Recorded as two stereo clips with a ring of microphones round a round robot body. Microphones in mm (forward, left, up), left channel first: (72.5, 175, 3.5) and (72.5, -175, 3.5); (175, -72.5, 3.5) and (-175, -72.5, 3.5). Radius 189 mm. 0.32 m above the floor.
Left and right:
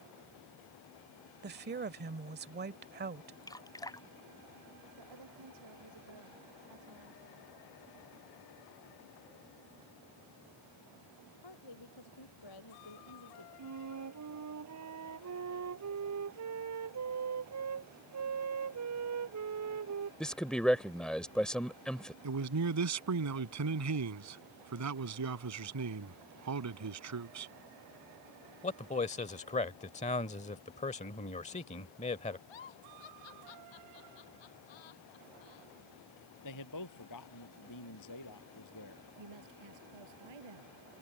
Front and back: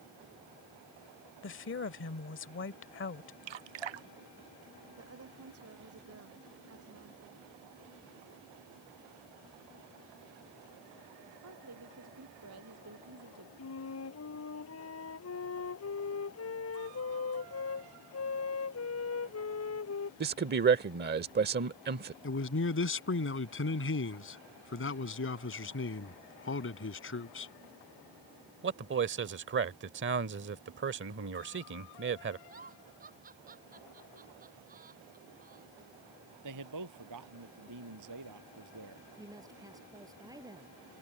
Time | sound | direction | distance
1.4 | a woman speaking | 40° right | ?
3.4 | dripping | 170° left | ?
5.0 | a woman speaking | 130° right | ?
11.4 | a woman speaking | 125° left | ?
13.6 | a flute | 50° right | ?
20.2 | a man speaking | 175° left | ?
22.2 | a man speaking | 50° right | ?
28.6 | a man speaking | 150° left | ?
32.5 | a giggle | 110° left | ?
36.4 | a man speaking | 135° left | ?
39.2 | a woman speaking | 100° right | ?